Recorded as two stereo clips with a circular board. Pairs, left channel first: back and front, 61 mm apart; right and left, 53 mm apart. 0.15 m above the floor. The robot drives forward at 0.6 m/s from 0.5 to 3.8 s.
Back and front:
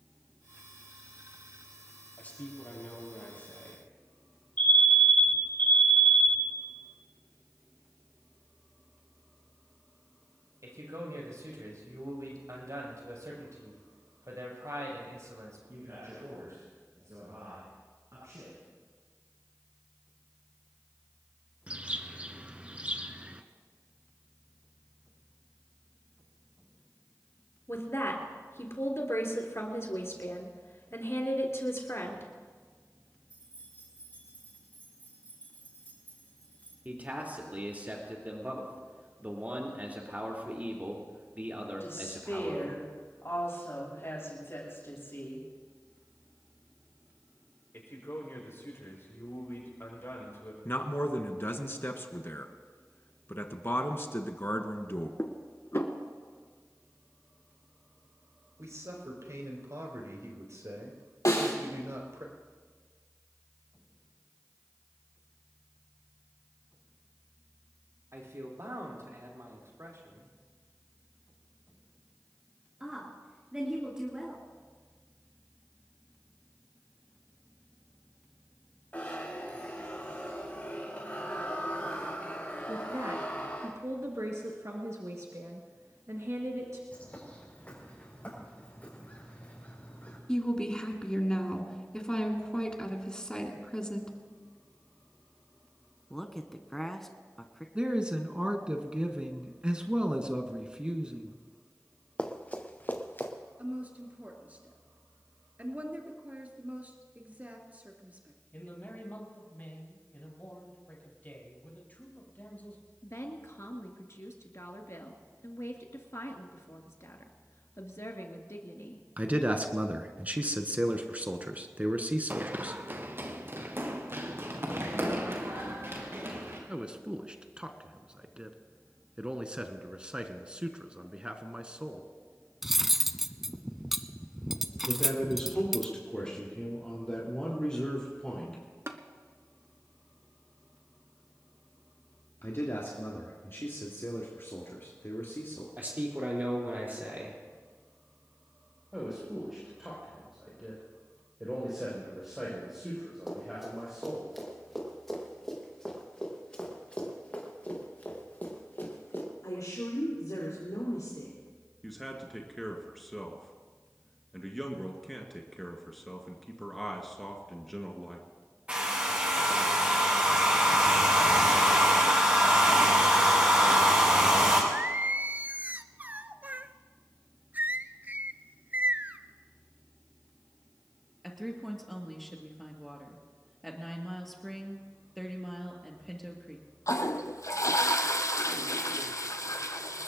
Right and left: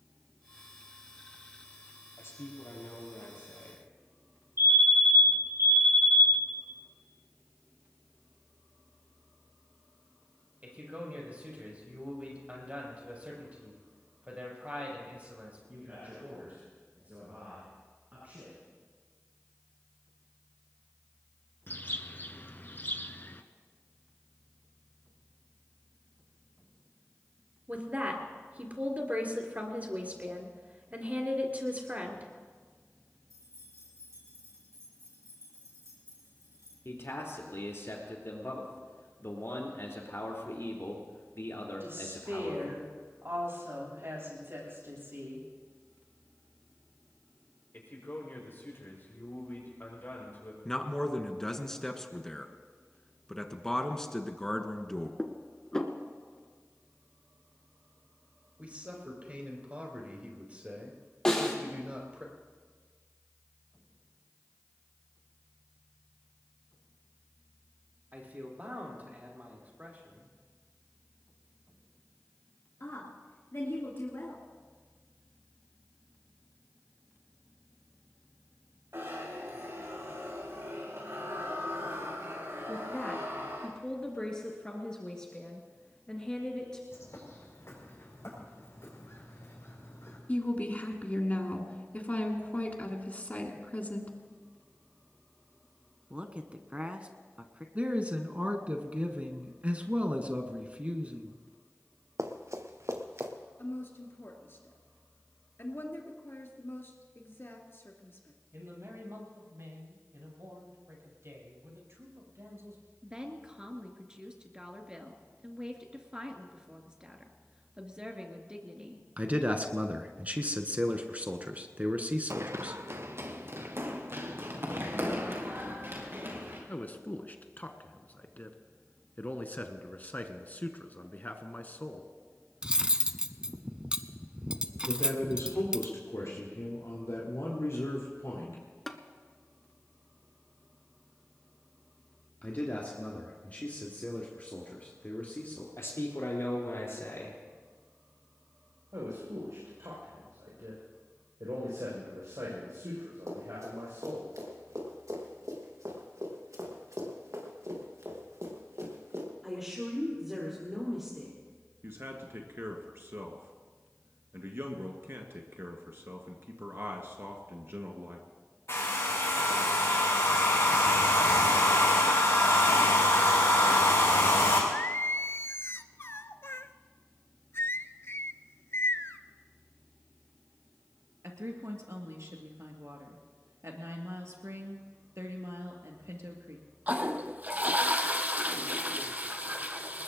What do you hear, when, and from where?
2.2 s a man speaking: 120° right, 5.5 m; by 3.9 s 125° right, 6 m
4.6 s a fire alarm: 115° left, 5.5 m
10.6 s a man speaking: 30° left, 6 m
15.7 s a man speaking: 35° left, 8.5 m
21.7 s a bird: 65° right, 0.9 m
27.7 s a woman speaking: 145° left, 3 m
33.3 s keys jangling: 110° left, 9.5 m
36.9 s a man speaking: 65° right, 3.5 m
41.8 s a woman speaking: 130° left, 8.5 m
47.7 s a man speaking: 135° right, 6 m
50.6 s a man speaking: 165° right, 1.5 m
55.2 s dishes clattering: 160° right, 1.5 m
58.6 s a man speaking: 30° left, 4 m
61.2 s a snare drum: 165° right, 4 m
68.1 s a man speaking: 35° left, 4.5 m
72.8 s a woman speaking: 75° right, 2.5 m
78.9 s a zipper: 115° left, 6 m
82.7 s a woman speaking: 15° right, 2 m
86.9 s a bird: 115° right, 5.5 m
90.3 s a woman speaking: 115° right, 1.9 m
96.1 s a man speaking: 100° left, 1.1 m
97.8 s a man speaking: 60° left, 1.4 m
102.2 s running footsteps: 105° left, 1.7 m; by 103.3 s 125° left, 2 m
103.6 s a woman speaking: 60° right, 2.5 m
108.5 s a man speaking: 120° left, 5 m
113.0 s a woman speaking: 160° left, 2 m
119.2 s a man speaking: 50° left, 1.3 m
122.3 s running footsteps: 60° left, 1.2 m; by 126.6 s 45° left, 5 m
126.7 s a man speaking: 65° right, 1.2 m
132.6 s cutlery clinking: 75° left, 0.6 m
134.8 s a man speaking: 105° right, 4 m
138.9 s tapping: 5° right, 1.1 m
142.4 s a man speaking: 140° right, 2.5 m
145.8 s a man speaking: 60° right, 4 m
148.9 s a man speaking: 85° left, 6 m
153.3 s running footsteps: 85° left, 6 m; by 159.3 s 125° left, 4.5 m
159.4 s a woman speaking: 175° left, 4 m
161.8 s a man speaking: 90° left, 1.8 m
168.7 s a hair dryer: 70° right, 4.5 m
174.7 s singing: 60° right, 0.6 m
181.2 s a woman speaking: 90° left, 2.5 m
186.9 s a toilet flushing: 150° left, 0.8 m